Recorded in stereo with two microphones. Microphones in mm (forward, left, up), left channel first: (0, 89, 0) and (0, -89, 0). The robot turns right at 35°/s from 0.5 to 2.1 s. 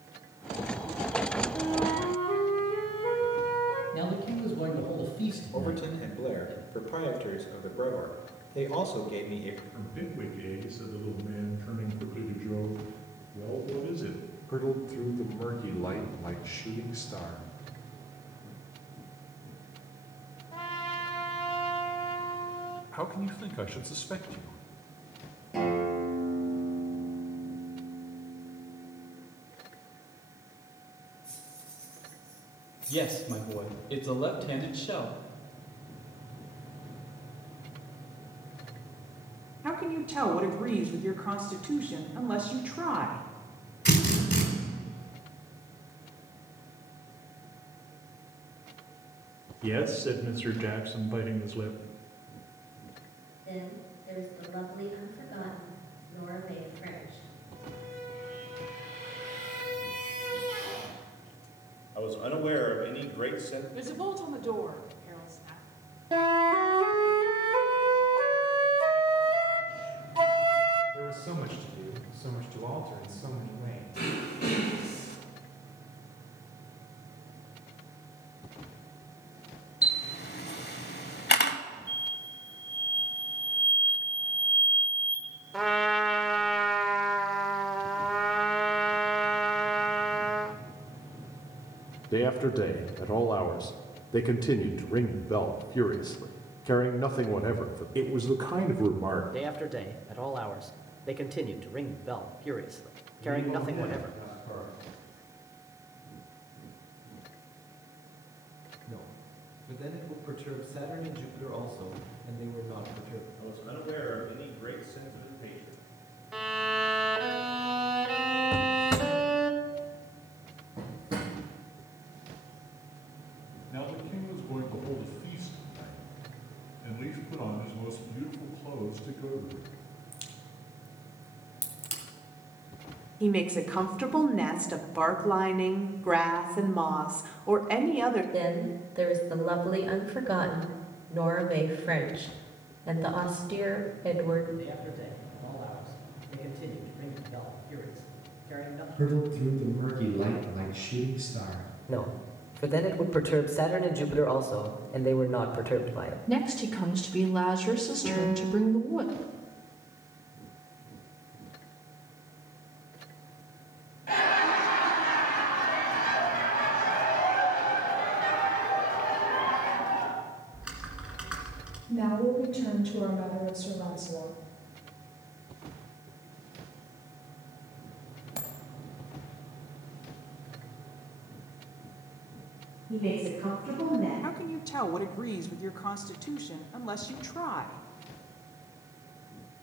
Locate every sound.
1.5 s a flute: 10° left (ahead or behind), 2.5 m; by 3.8 s 30° left (ahead or behind), 2.5 m
3.9 s a man speaking: 65° left (ahead or behind), 3 m
5.5 s a man speaking: 35° left (ahead or behind), 1.6 m
9.7 s a man speaking: 5° right (ahead or behind), 5.5 m
14.5 s a man speaking: 20° left (ahead or behind), 1.4 m
20.5 s a trumpet: 30° left (ahead or behind), 1.1 m
22.9 s a man speaking: 10° left (ahead or behind), 1.3 m
25.5 s a guitar: centre (ahead or behind), 5.5 m
31.2 s keys jangling: 5° left (ahead or behind), 3.5 m
32.9 s a man speaking: 30° left (ahead or behind), 2 m
39.6 s a woman speaking: 10° right (ahead or behind), 1.3 m
43.9 s a drill: 70° left (ahead or behind), 3 m
49.6 s a man speaking: 15° right (ahead or behind), 1.5 m
53.5 s a woman speaking: 65° left (ahead or behind), 3 m
57.5 s a squeak: 40° right (ahead or behind), 7 m
62.0 s a man speaking: 45° left (ahead or behind), 1.6 m
63.7 s a woman speaking: 35° right (ahead or behind), 1.4 m
66.1 s a flute: 30° right (ahead or behind), 0.8 m
70.9 s a man speaking: 50° right (ahead or behind), 2.0 m
73.9 s throat clearing: 60° left (ahead or behind), 2 m
79.8 s a camera shutter: 65° left (ahead or behind), 0.8 m
81.9 s an explosion: 10° left (ahead or behind), 1.7 m
85.5 s a trumpet: centre (ahead or behind), 0.8 m
92.1 s a man speaking: 20° left (ahead or behind), 1.0 m
98.0 s a man speaking: 20° right (ahead or behind), 1.0 m
99.3 s a man speaking: centre (ahead or behind), 1.1 m
103.2 s a man speaking: 40° left (ahead or behind), 5.5 m
108.9 s a man speaking: 30° right (ahead or behind), 4.5 m
113.4 s a man speaking: 20° left (ahead or behind), 5.5 m
116.3 s a violin: 5° right (ahead or behind), 1.0 m
118.5 s a drawer: 20° left (ahead or behind), 1.2 m
120.8 s a drawer: 25° right (ahead or behind), 6.5 m
123.7 s a man speaking: 15° left (ahead or behind), 3 m
130.1 s a crack: 35° left (ahead or behind), 1.8 m
133.2 s a woman speaking: 5° right (ahead or behind), 1.2 m
138.3 s a woman speaking: 25° right (ahead or behind), 1.5 m
144.6 s a man speaking: 60° right (ahead or behind), 4 m
149.0 s a man speaking: 45° right (ahead or behind), 6.5 m
151.9 s a man speaking: 15° left (ahead or behind), 1.6 m
156.3 s a woman speaking: centre (ahead or behind), 1.2 m
158.0 s a piano: 5° right (ahead or behind), 6.5 m
164.1 s laughter: 55° left (ahead or behind), 3 m
170.5 s typing on a keyboard: 5° right (ahead or behind), 1.9 m
171.9 s a woman speaking: 5° left (ahead or behind), 6.5 m
178.4 s a dropped coin: 60° left (ahead or behind), 1.2 m
182.9 s a woman speaking: 30° right (ahead or behind), 5 m
184.2 s a woman speaking: 20° left (ahead or behind), 0.9 m